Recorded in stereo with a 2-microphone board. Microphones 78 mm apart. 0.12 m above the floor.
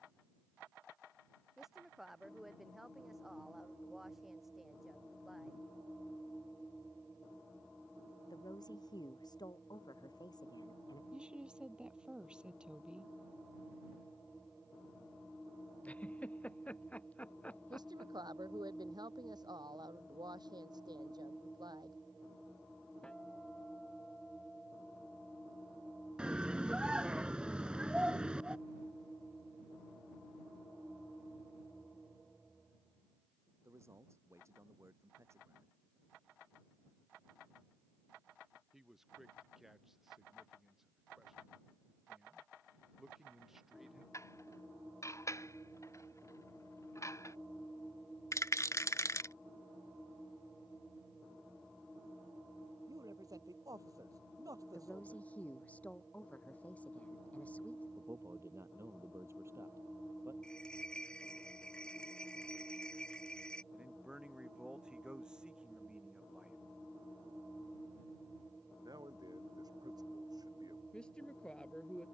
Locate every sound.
1.6 s a woman speaking: 5° right (ahead or behind)
8.3 s a woman speaking: 60° left (ahead or behind)
11.1 s a woman speaking: 10° right (ahead or behind)
15.8 s a giggle: 20° left (ahead or behind)
17.7 s a woman speaking: 60° right (ahead or behind)
23.0 s a guitar: 10° left (ahead or behind)
26.2 s a scream: 15° right (ahead or behind)
33.6 s a man speaking: 40° right (ahead or behind)
38.7 s a man speaking: 5° right (ahead or behind)
44.1 s dishes clattering: 40° left (ahead or behind)
48.3 s a rattle: 45° left (ahead or behind)
52.9 s a man speaking: 50° right (ahead or behind)
54.7 s a woman speaking: 15° left (ahead or behind)
58.0 s a man speaking: 35° right (ahead or behind)
60.4 s a bell: 10° left (ahead or behind)
63.7 s a man speaking: 10° right (ahead or behind)
68.8 s a man speaking: 60° right (ahead or behind)
70.9 s a woman speaking: 10° left (ahead or behind)